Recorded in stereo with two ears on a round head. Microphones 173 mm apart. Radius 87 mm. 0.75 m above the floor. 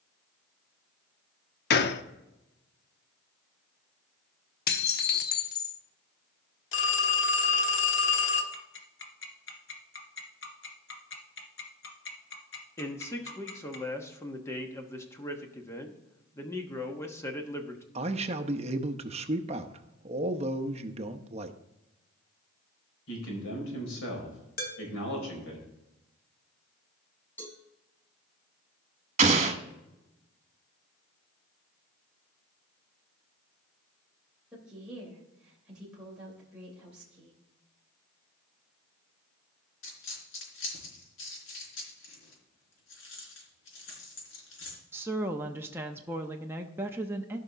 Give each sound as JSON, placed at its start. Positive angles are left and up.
{"t": 1.7, "sound": "a gunshot", "side_deg": 60, "distance_m": 0.7}
{"t": 4.7, "sound": "dishes clattering", "side_deg": 55, "distance_m": 0.8}
{"t": 6.7, "sound": "a phone ringing", "side_deg": 70, "distance_m": 1.5}
{"t": 8.5, "sound": "ticking", "side_deg": 65, "distance_m": 2.0}
{"t": 12.8, "sound": "a man speaking", "side_deg": 15, "distance_m": 1.2}
{"t": 17.9, "sound": "a man speaking", "side_deg": -35, "distance_m": 0.8}
{"t": 23.1, "sound": "a man speaking", "side_deg": 75, "distance_m": 4.5}
{"t": 24.6, "sound": "dishes clattering", "side_deg": 50, "distance_m": 3.5}
{"t": 27.4, "sound": "a cowbell", "side_deg": 10, "distance_m": 2.5}
{"t": 29.2, "sound": "an explosion", "side_deg": -35, "distance_m": 1.3}
{"t": 34.5, "sound": "a woman speaking", "side_deg": -5, "distance_m": 3.0}
{"t": 39.8, "sound": "a dropped coin", "side_deg": 70, "distance_m": 4.0}
{"t": 44.9, "sound": "a woman speaking", "side_deg": -10, "distance_m": 0.6}